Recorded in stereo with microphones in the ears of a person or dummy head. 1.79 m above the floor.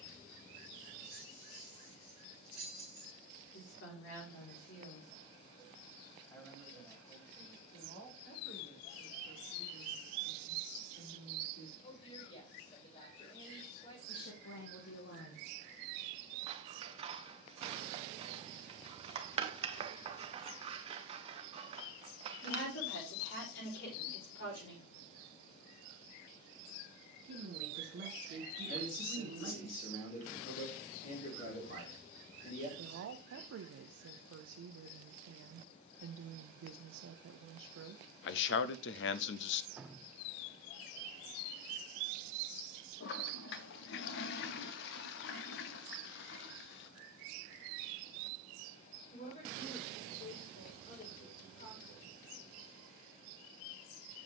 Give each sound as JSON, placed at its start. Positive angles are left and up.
{"t": 1.1, "sound": "keys jangling", "side_deg": 60, "distance_m": 2.5}
{"t": 3.5, "sound": "a woman speaking", "side_deg": 75, "distance_m": 4.0}
{"t": 6.3, "sound": "a man speaking", "side_deg": 15, "distance_m": 2.5}
{"t": 7.7, "sound": "a woman speaking", "side_deg": 65, "distance_m": 5.5}
{"t": 11.8, "sound": "a woman speaking", "side_deg": 35, "distance_m": 3.5}
{"t": 14.1, "sound": "a woman speaking", "side_deg": 75, "distance_m": 1.6}
{"t": 16.5, "sound": "scissors", "side_deg": -30, "distance_m": 0.7}
{"t": 22.4, "sound": "a woman speaking", "side_deg": 70, "distance_m": 6.5}
{"t": 27.2, "sound": "a woman speaking", "side_deg": -65, "distance_m": 2.0}
{"t": 28.7, "sound": "a man speaking", "side_deg": 50, "distance_m": 5.0}
{"t": 32.8, "sound": "a woman speaking", "side_deg": -80, "distance_m": 0.7}
{"t": 38.3, "sound": "a man speaking", "side_deg": 70, "distance_m": 0.6}
{"t": 39.8, "sound": "dripping", "side_deg": -5, "distance_m": 0.5}
{"t": 43.0, "sound": "a toilet flushing", "side_deg": 65, "distance_m": 0.7}
{"t": 49.1, "sound": "a woman speaking", "side_deg": 55, "distance_m": 5.5}